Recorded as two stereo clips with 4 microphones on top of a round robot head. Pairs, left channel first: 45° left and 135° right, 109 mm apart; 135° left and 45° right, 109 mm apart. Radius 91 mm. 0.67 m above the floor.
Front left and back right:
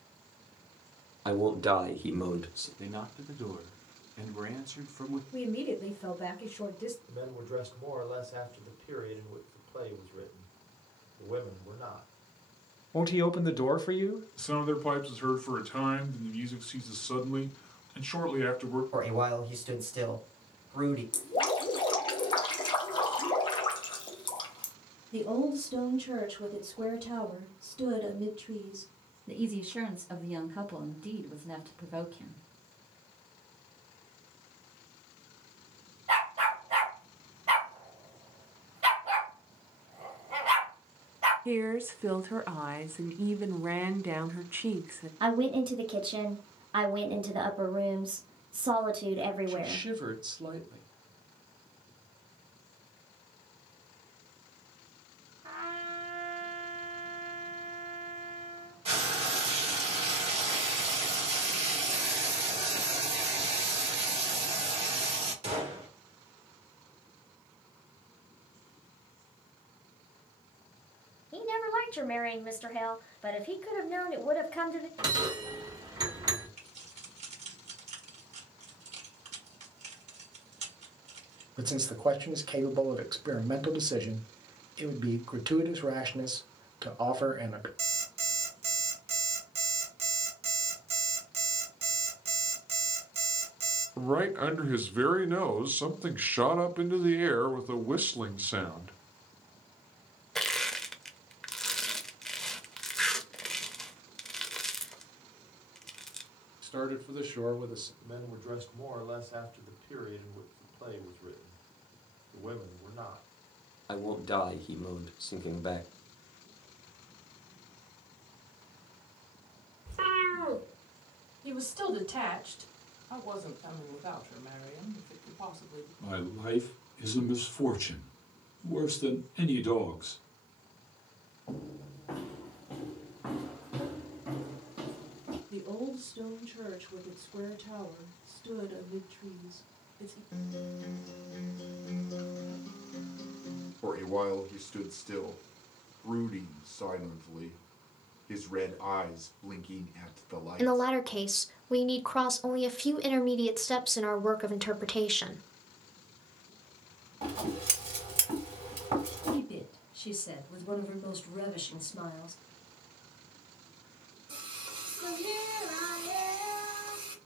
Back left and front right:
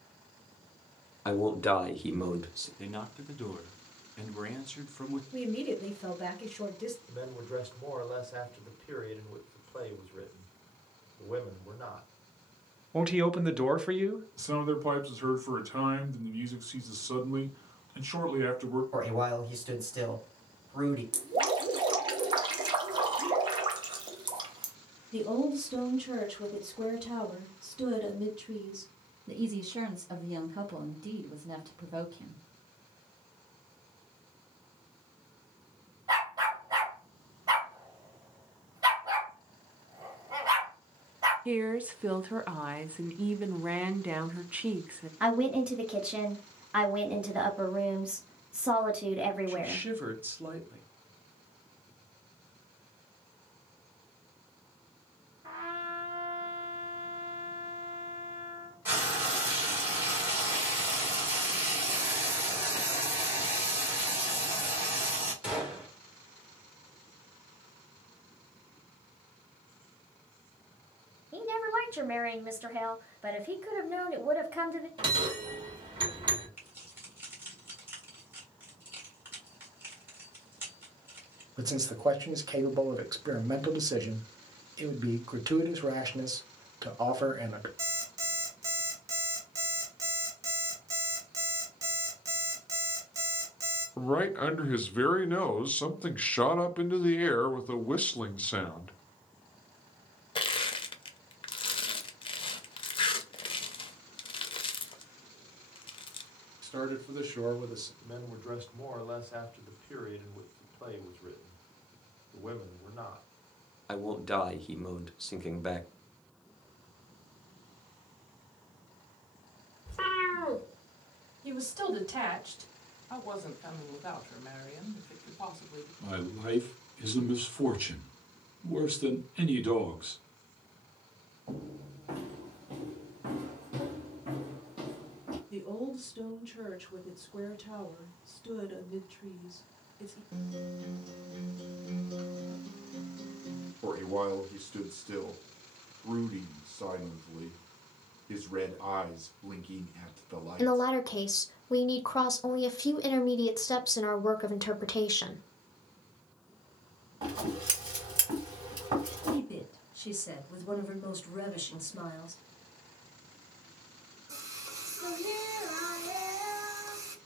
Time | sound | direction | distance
1.2 | a man speaking | 170° right | 1.1 m
2.8 | a man speaking | 145° right | 0.7 m
5.3 | a woman speaking | 50° left | 1.1 m
7.1 | a man speaking | 130° right | 1.5 m
12.9 | a man speaking | 30° left | 0.6 m
14.4 | a man speaking | 30° right | 1.1 m
18.9 | a man speaking | 100° right | 1.9 m
21.1 | dripping | straight ahead | 0.8 m
25.1 | a woman speaking | 125° right | 1.5 m
29.3 | a woman speaking | 65° right | 0.8 m
36.1 | a dog barking | 105° right | 1.3 m
41.5 | a woman speaking | 100° right | 0.5 m
45.2 | a woman speaking | 125° right | 0.7 m
49.5 | a woman speaking | 110° right | 0.9 m
55.4 | a trumpet | 95° right | 1.5 m
58.9 | frying | 115° right | 1.6 m
65.4 | a gunshot | 125° right | 1.5 m
71.3 | a woman speaking | 10° right | 0.9 m
75.0 | a bell | 90° right | 1.4 m
76.6 | keys jangling | 120° right | 1.5 m
81.6 | a man speaking | 95° right | 0.8 m
87.8 | an alarm clock | 110° right | 1.1 m
94.0 | a man speaking | 175° right | 0.6 m
100.3 | crushing | 130° left | 0.5 m
106.6 | a man speaking | 95° right | 0.9 m
108.0 | a man speaking | 120° right | 1.3 m
113.9 | a man speaking | 50° left | 0.6 m
119.9 | a cat meowing | 145° right | 1.0 m
121.4 | a woman speaking | 100° right | 2.0 m
123.1 | a woman speaking | 145° right | 1.7 m
126.0 | a man speaking | 15° left | 1.2 m
131.5 | footsteps | 5° right | 1.6 m
135.5 | a woman speaking | 135° right | 0.9 m
140.3 | a guitar | 10° right | 0.9 m
143.8 | a man speaking | 35° right | 0.9 m
150.6 | a woman speaking | 130° left | 0.7 m
157.2 | scissors | 100° right | 1.8 m
159.2 | a woman speaking | 70° left | 1.4 m
164.3 | singing | 100° right | 0.8 m